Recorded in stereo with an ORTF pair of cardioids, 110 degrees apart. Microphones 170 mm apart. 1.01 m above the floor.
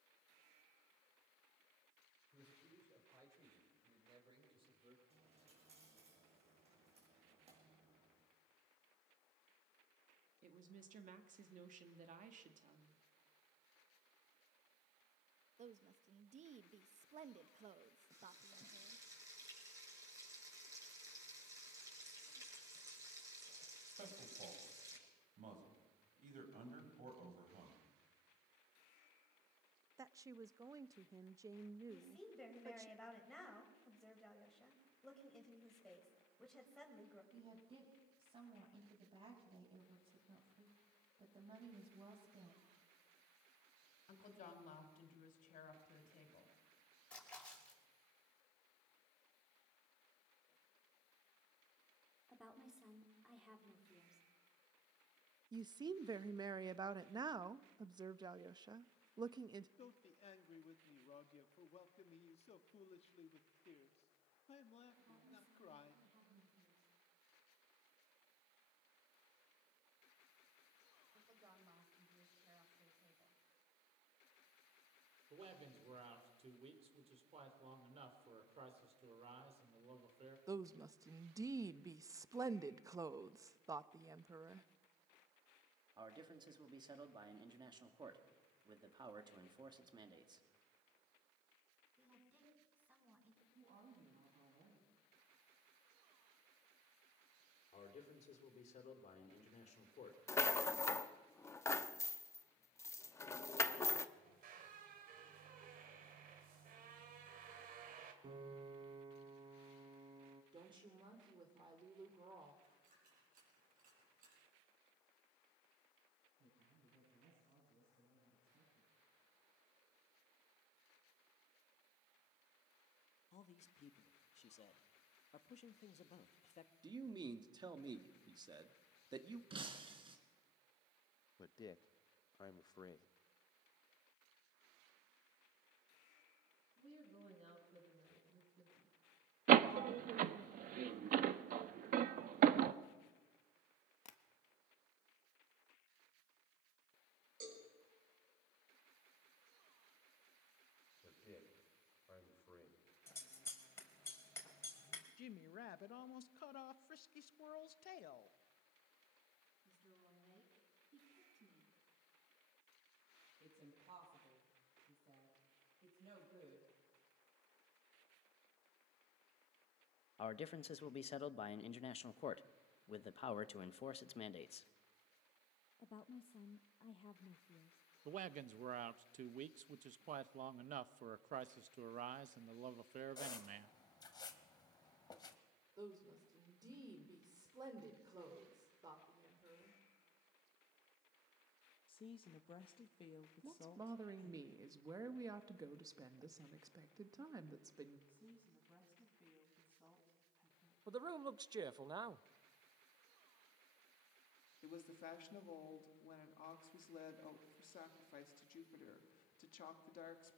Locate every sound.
2.3 s a man speaking: 5° right, 4.5 m; by 5.0 s 35° right, 6 m
5.1 s a dropped coin: 40° right, 6 m
10.4 s a woman speaking: 55° right, 1.7 m
15.6 s a woman speaking: 50° right, 0.9 m
18.1 s frying: 20° right, 7.5 m
24.0 s a man speaking: 55° right, 5.5 m
30.0 s a woman speaking: 20° right, 0.6 m
31.9 s a woman speaking: 5° left, 5 m
37.3 s a woman speaking: 35° right, 7.5 m
44.1 s a woman speaking: 55° left, 3.5 m
47.1 s a splash: 5° left, 5.5 m
52.3 s a woman speaking: 5° right, 3.5 m
55.5 s a woman speaking: 25° right, 0.8 m
59.8 s a man speaking: 40° left, 1.6 m
65.0 s a woman speaking: 70° right, 6.5 m
71.1 s a woman speaking: 25° right, 5 m
75.3 s a man speaking: 40° right, 4.5 m
80.5 s a woman speaking: 20° right, 0.8 m
86.0 s a man speaking: 30° right, 2.5 m
92.0 s a woman speaking: 10° right, 8 m
93.5 s a woman speaking: 60° right, 9 m
97.7 s a man speaking: 45° left, 3.5 m
100.3 s a rattle: 15° left, 1.1 m
104.2 s a squeak: 65° right, 2.5 m
108.2 s a piano: 35° right, 2.5 m
110.5 s a woman speaking: 30° right, 3 m
112.6 s a dropped coin: 60° right, 7.5 m
116.4 s a man speaking: 70° right, 9 m
123.3 s a man speaking: 45° left, 1.2 m
126.8 s a man speaking: 25° right, 1.5 m
129.5 s breaking glass: 35° right, 3 m
131.4 s a man speaking: 25° left, 0.6 m
136.8 s a woman speaking: 45° right, 6.5 m
139.5 s a door slam: 60° right, 0.8 m
144.1 s tapping: 50° left, 1.3 m
147.4 s a cowbell: 60° right, 6.5 m
151.0 s a man speaking: 15° left, 5 m
153.1 s scissors: 15° left, 3.5 m
155.2 s a woman speaking: 70° left, 0.8 m
159.7 s a woman speaking: 50° right, 8 m
163.4 s a woman speaking: 50° right, 6.5 m
170.2 s a man speaking: 40° left, 0.8 m
175.8 s a woman speaking: 35° left, 0.7 m
178.1 s a man speaking: 55° right, 0.7 m
183.2 s a squeak: 25° left, 1.9 m
185.8 s a woman speaking: 25° right, 3 m
191.9 s a woman speaking: 35° left, 1.0 m
193.4 s a woman speaking: 25° right, 1.4 m
198.1 s a woman speaking: 10° right, 7.5 m
200.9 s a man speaking: 25° right, 0.6 m
204.6 s a woman speaking: 60° left, 2.5 m